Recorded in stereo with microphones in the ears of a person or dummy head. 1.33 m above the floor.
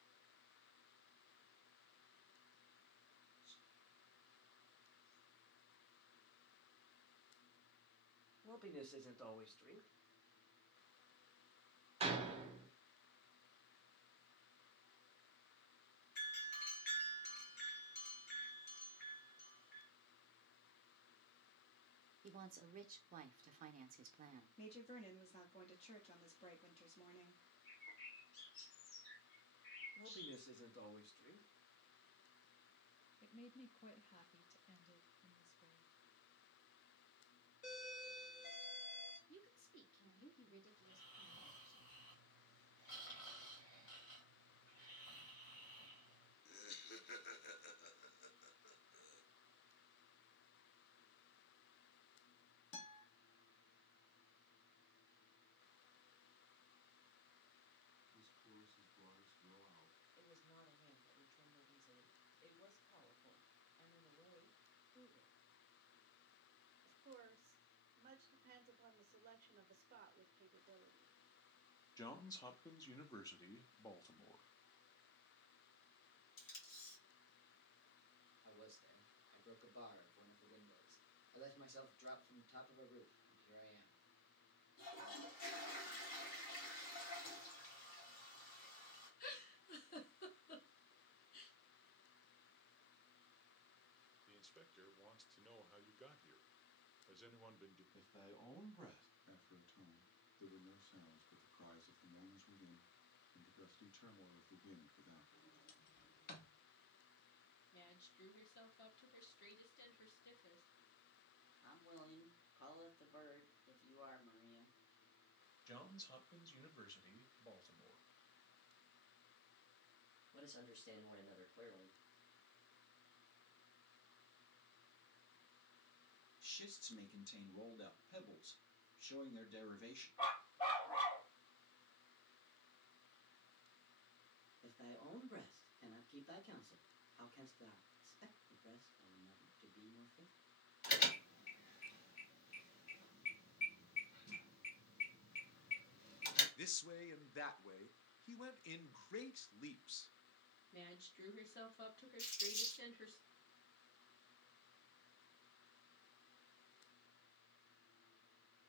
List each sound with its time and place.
3.4 s whispering: 65° left (ahead or behind), 1.7 m
8.4 s a man speaking: 5° left (ahead or behind), 0.9 m
12.0 s a door slam: 30° right (ahead or behind), 0.8 m
16.1 s a doorbell: 50° left (ahead or behind), 1.3 m
22.2 s a woman speaking: 40° right (ahead or behind), 0.6 m
24.6 s a woman speaking: 30° left (ahead or behind), 0.7 m
27.6 s a bird: 65° left (ahead or behind), 0.7 m
30.0 s a man speaking: 60° left (ahead or behind), 1.1 m
33.2 s a woman speaking: 35° left (ahead or behind), 0.6 m
37.6 s a doorbell: 40° left (ahead or behind), 0.7 m
39.3 s a woman speaking: 90° left, 1.7 m
40.8 s snoring: 70° left (ahead or behind), 2.5 m
46.5 s laughter: 50° left (ahead or behind), 0.9 m
52.7 s a guitar: 60° left (ahead or behind), 1.2 m
58.1 s a man speaking: 85° left, 2.5 m
60.2 s a woman speaking: 20° left (ahead or behind), 1.1 m
66.8 s a woman speaking: 45° right (ahead or behind), 0.7 m
72.0 s a man speaking: 20° left (ahead or behind), 0.6 m
76.4 s tape being pulled: 65° left (ahead or behind), 1.6 m
78.4 s a man speaking: 50° left (ahead or behind), 1.6 m
84.8 s a toilet flushing: 55° left (ahead or behind), 1.5 m
89.2 s a giggle: 50° left (ahead or behind), 0.8 m
94.3 s a man speaking: centre (ahead or behind), 0.5 m
97.9 s a man speaking: 25° left (ahead or behind), 1.4 m
99.3 s a man speaking: 75° left (ahead or behind), 1.4 m
105.3 s a sliding door: 50° left (ahead or behind), 0.7 m
107.7 s a woman speaking: 55° left (ahead or behind), 1.1 m
111.6 s a man speaking: 65° left (ahead or behind), 1.3 m
115.7 s a man speaking: 20° left (ahead or behind), 1.1 m
120.3 s a man speaking: 85° left, 1.6 m
126.4 s a man speaking: 60° left (ahead or behind), 1.0 m
130.2 s a dog barking: 20° left (ahead or behind), 1.5 m
134.6 s a man speaking: 55° left (ahead or behind), 1.5 m
140.8 s an alarm: 45° left (ahead or behind), 1.5 m
146.6 s a man speaking: 60° left (ahead or behind), 0.5 m
150.7 s a woman speaking: 50° left (ahead or behind), 1.2 m
152.2 s crumpling: 55° left (ahead or behind), 1.5 m